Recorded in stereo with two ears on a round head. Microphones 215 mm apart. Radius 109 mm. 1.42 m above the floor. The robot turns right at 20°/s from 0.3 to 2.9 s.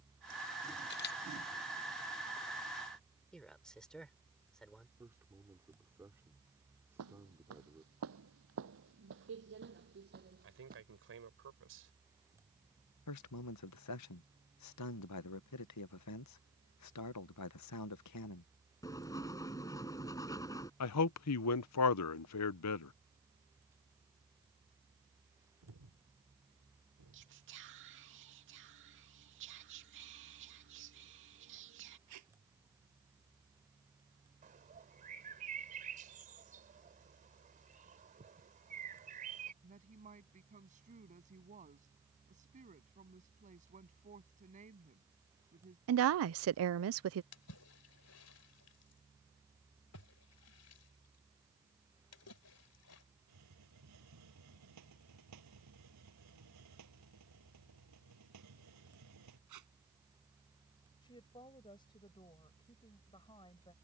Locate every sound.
0.9 s a camera shutter: 45° left (ahead or behind); by 1.2 s 40° left (ahead or behind)
3.3 s a man speaking: 5° left (ahead or behind)
5.0 s a man speaking: 10° right (ahead or behind)
7.0 s footsteps: 65° right (ahead or behind); by 10.8 s 35° right (ahead or behind)
10.4 s a man speaking: 55° right (ahead or behind)
13.1 s a man speaking: 80° left
18.8 s writing: 15° left (ahead or behind)
20.8 s a man speaking: 70° left (ahead or behind)
25.6 s breathing: 70° right (ahead or behind)
27.1 s whispering: 45° right (ahead or behind)
32.1 s tape being pulled: 75° right (ahead or behind)
34.4 s a bird: 35° right (ahead or behind)
39.6 s a woman speaking: 30° right (ahead or behind)
45.9 s a woman speaking: 60° right (ahead or behind)
47.3 s a splash: 65° left (ahead or behind)
53.3 s a hiss: 70° right (ahead or behind)
59.5 s tape being pulled: 75° right (ahead or behind)
61.0 s a woman speaking: 20° left (ahead or behind)